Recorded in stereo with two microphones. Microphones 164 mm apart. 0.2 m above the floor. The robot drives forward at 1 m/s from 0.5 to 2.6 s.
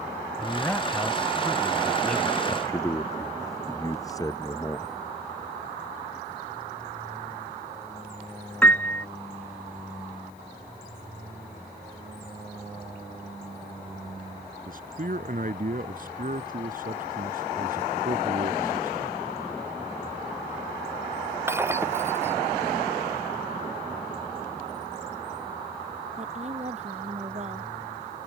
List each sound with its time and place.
0.4 s a man speaking: 5° left (ahead or behind)
2.5 s a man speaking: 20° left (ahead or behind)
8.6 s a piano: 10° left (ahead or behind)
14.7 s a man speaking: 55° right (ahead or behind)
21.5 s breaking glass: 15° right (ahead or behind)
26.2 s a woman speaking: 40° right (ahead or behind)